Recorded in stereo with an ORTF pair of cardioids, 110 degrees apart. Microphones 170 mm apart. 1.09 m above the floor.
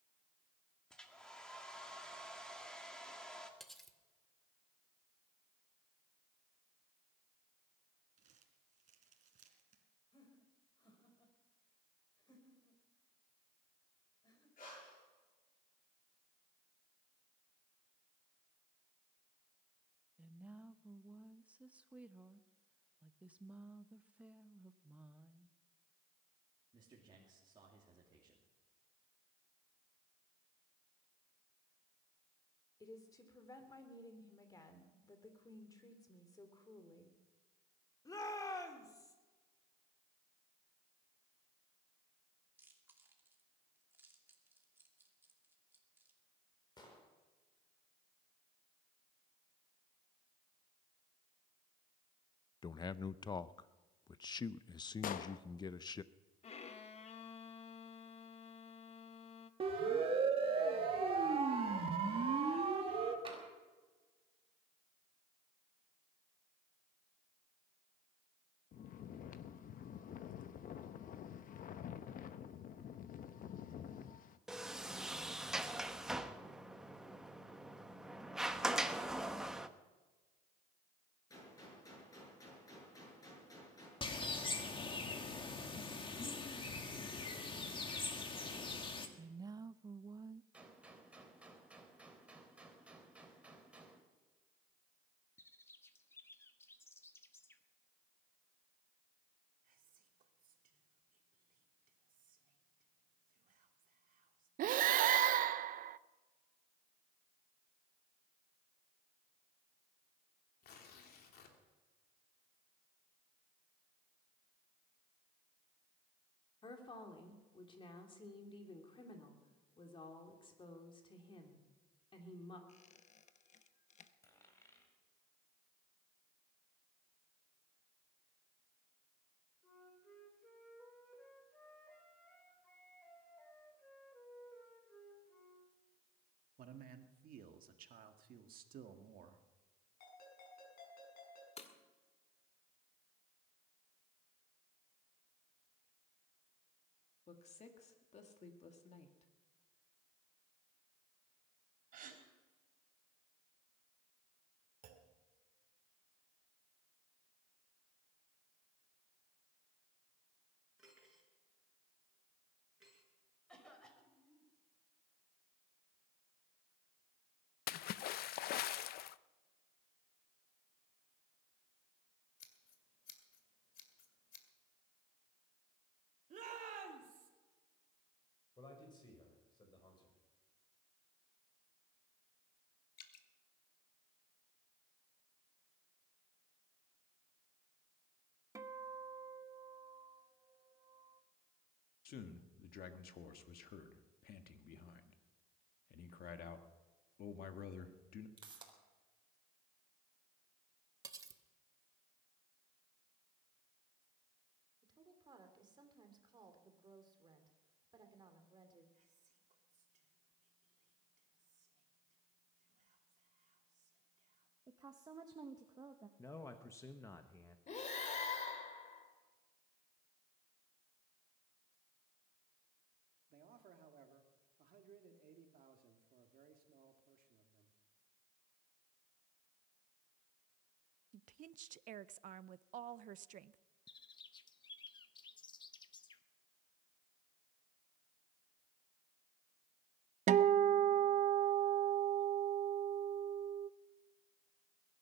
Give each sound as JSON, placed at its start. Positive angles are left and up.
{"t": 0.9, "sound": "a hair dryer", "azimuth_deg": 5, "distance_m": 2.0}
{"t": 3.6, "sound": "cutlery clinking", "azimuth_deg": 0, "distance_m": 1.6}
{"t": 8.2, "sound": "crumpling", "azimuth_deg": -50, "distance_m": 2.5}
{"t": 10.1, "sound": "laughter", "azimuth_deg": 25, "distance_m": 5.5}
{"t": 14.6, "sound": "breathing", "azimuth_deg": 50, "distance_m": 10.0}
{"t": 20.2, "sound": "a woman speaking", "azimuth_deg": -10, "distance_m": 1.0}
{"t": 26.7, "sound": "a man speaking", "azimuth_deg": -25, "distance_m": 3.0}
{"t": 32.8, "sound": "a woman speaking", "azimuth_deg": 20, "distance_m": 3.0}
{"t": 38.0, "sound": "a shout", "azimuth_deg": 20, "distance_m": 3.0}
{"t": 42.6, "sound": "chewing", "azimuth_deg": -10, "distance_m": 2.5}
{"t": 46.8, "sound": "an explosion", "azimuth_deg": 25, "distance_m": 4.5}
{"t": 52.6, "sound": "a man speaking", "azimuth_deg": 25, "distance_m": 0.6}
{"t": 55.0, "sound": "an explosion", "azimuth_deg": 55, "distance_m": 0.8}
{"t": 56.4, "sound": "a violin", "azimuth_deg": 40, "distance_m": 1.1}
{"t": 59.6, "sound": "a siren", "azimuth_deg": -35, "distance_m": 2.5}
{"t": 63.2, "sound": "tapping", "azimuth_deg": -30, "distance_m": 5.5}
{"t": 68.7, "sound": "snoring", "azimuth_deg": 55, "distance_m": 0.8}
{"t": 74.5, "sound": "a sliding door", "azimuth_deg": -5, "distance_m": 1.1}
{"t": 81.3, "sound": "a gunshot", "azimuth_deg": 20, "distance_m": 7.0}
{"t": 84.0, "sound": "a bird", "azimuth_deg": 30, "distance_m": 1.8}
{"t": 89.2, "sound": "a woman speaking", "azimuth_deg": -20, "distance_m": 0.6}
{"t": 90.5, "sound": "a gunshot", "azimuth_deg": -5, "distance_m": 3.5}
{"t": 95.4, "sound": "a bird", "azimuth_deg": 15, "distance_m": 1.2}
{"t": 99.6, "sound": "whispering", "azimuth_deg": -55, "distance_m": 3.0}
{"t": 104.6, "sound": "breathing", "azimuth_deg": -55, "distance_m": 0.6}
{"t": 110.6, "sound": "tearing paper", "azimuth_deg": 65, "distance_m": 2.5}
{"t": 116.6, "sound": "a woman speaking", "azimuth_deg": 30, "distance_m": 3.5}
{"t": 122.7, "sound": "a squeak", "azimuth_deg": 45, "distance_m": 1.0}
{"t": 124.2, "sound": "a dropped coin", "azimuth_deg": 15, "distance_m": 3.0}
{"t": 129.6, "sound": "a flute", "azimuth_deg": 5, "distance_m": 3.5}
{"t": 136.6, "sound": "a man speaking", "azimuth_deg": -60, "distance_m": 1.7}
{"t": 140.0, "sound": "a ringtone", "azimuth_deg": 60, "distance_m": 6.5}
{"t": 141.6, "sound": "breaking glass", "azimuth_deg": 40, "distance_m": 1.8}
{"t": 147.3, "sound": "a woman speaking", "azimuth_deg": 40, "distance_m": 2.0}
{"t": 151.9, "sound": "a gasp", "azimuth_deg": -55, "distance_m": 4.0}
{"t": 154.8, "sound": "a clunk", "azimuth_deg": -60, "distance_m": 2.0}
{"t": 160.8, "sound": "cutlery clinking", "azimuth_deg": -5, "distance_m": 8.5}
{"t": 163.5, "sound": "a cough", "azimuth_deg": 5, "distance_m": 5.0}
{"t": 167.7, "sound": "a splash", "azimuth_deg": 65, "distance_m": 0.5}
{"t": 172.4, "sound": "scissors", "azimuth_deg": 55, "distance_m": 2.0}
{"t": 176.3, "sound": "a shout", "azimuth_deg": -45, "distance_m": 3.5}
{"t": 178.6, "sound": "a man speaking", "azimuth_deg": 25, "distance_m": 5.5}
{"t": 183.0, "sound": "dripping", "azimuth_deg": 70, "distance_m": 1.5}
{"t": 188.6, "sound": "a guitar", "azimuth_deg": -20, "distance_m": 1.0}
{"t": 192.1, "sound": "a man speaking", "azimuth_deg": 60, "distance_m": 1.5}
{"t": 198.4, "sound": "a pop", "azimuth_deg": -30, "distance_m": 3.5}
{"t": 201.0, "sound": "cutlery clinking", "azimuth_deg": -20, "distance_m": 1.3}
{"t": 204.8, "sound": "a woman speaking", "azimuth_deg": -25, "distance_m": 3.0}
{"t": 208.9, "sound": "whispering", "azimuth_deg": -45, "distance_m": 3.5}
{"t": 214.7, "sound": "a woman speaking", "azimuth_deg": -25, "distance_m": 1.2}
{"t": 216.2, "sound": "a man speaking", "azimuth_deg": 20, "distance_m": 1.2}
{"t": 217.7, "sound": "breathing", "azimuth_deg": 45, "distance_m": 2.5}
{"t": 223.3, "sound": "a man speaking", "azimuth_deg": -60, "distance_m": 2.0}
{"t": 231.1, "sound": "a woman speaking", "azimuth_deg": -50, "distance_m": 0.5}
{"t": 233.9, "sound": "a bird", "azimuth_deg": 25, "distance_m": 0.7}
{"t": 240.3, "sound": "a guitar", "azimuth_deg": -45, "distance_m": 0.6}